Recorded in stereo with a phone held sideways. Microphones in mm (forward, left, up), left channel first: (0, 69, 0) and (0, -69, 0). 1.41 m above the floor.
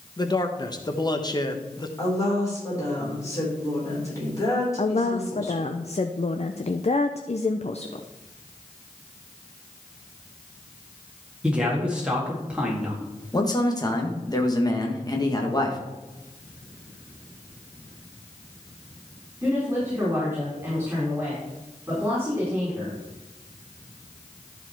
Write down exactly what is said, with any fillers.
The darkness, the bloodshed. The... Alas, madame, said Lord Antony, that Alas, is madame, said Lord Antony, that is impossible. He gathered a stalk of pine knot. Once on a time, there was a man, and he had a wife. Judith lifted her water jug and was turning away, but Blasi detained her.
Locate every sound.
0.2 s a man speaking: 30° left (ahead or behind), 1.0 m
2.0 s a woman speaking: 25° left (ahead or behind), 4.5 m
4.8 s a woman speaking: 50° left (ahead or behind), 0.5 m
11.4 s a man speaking: 10° right (ahead or behind), 1.8 m
13.3 s a man speaking: 30° left (ahead or behind), 1.7 m
19.4 s a woman speaking: 15° right (ahead or behind), 4.5 m